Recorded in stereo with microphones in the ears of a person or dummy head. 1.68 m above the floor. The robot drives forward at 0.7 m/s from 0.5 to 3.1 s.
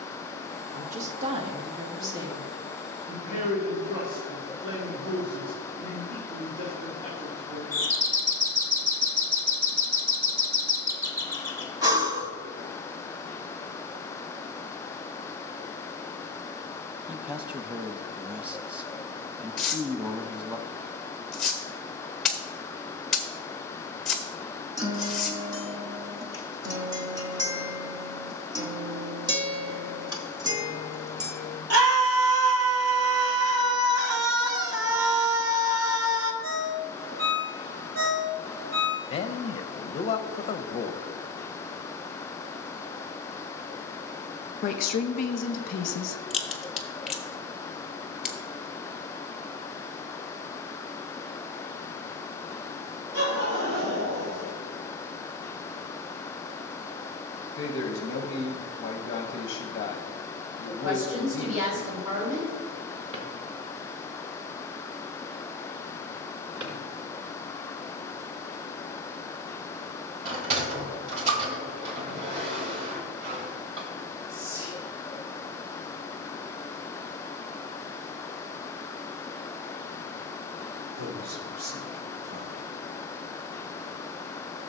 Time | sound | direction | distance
0.7 | a woman speaking | 50° right (ahead or behind) | 0.8 m
3.1 | a man speaking | 35° right (ahead or behind) | 2.0 m
7.7 | a doorbell | 15° right (ahead or behind) | 1.0 m
11.8 | breathing | 20° right (ahead or behind) | 0.9 m
17.1 | a man speaking | 5° right (ahead or behind) | 0.6 m
19.6 | tearing paper | centre (ahead or behind) | 1.2 m
24.8 | a guitar | 20° right (ahead or behind) | 1.0 m
31.7 | a scream | 85° right | 2 m
36.4 | a ringtone | 65° right (ahead or behind) | 3.5 m
39.1 | a man speaking | 30° left (ahead or behind) | 0.7 m
44.6 | a woman speaking | 50° left (ahead or behind) | 0.8 m
46.3 | a crack | 5° right (ahead or behind) | 0.7 m
53.1 | laughter | 75° right (ahead or behind) | 3.5 m
57.6 | a man speaking | 25° left (ahead or behind) | 1.0 m
60.8 | a woman speaking | 20° right (ahead or behind) | 3.5 m
63.1 | a drawer | 40° right (ahead or behind) | 1.5 m
66.6 | a drawer | 30° right (ahead or behind) | 3.5 m
70.2 | a sliding door | 40° right (ahead or behind) | 2.5 m
74.3 | whispering | 15° right (ahead or behind) | 3.5 m
81.0 | a man speaking | 70° right (ahead or behind) | 2.5 m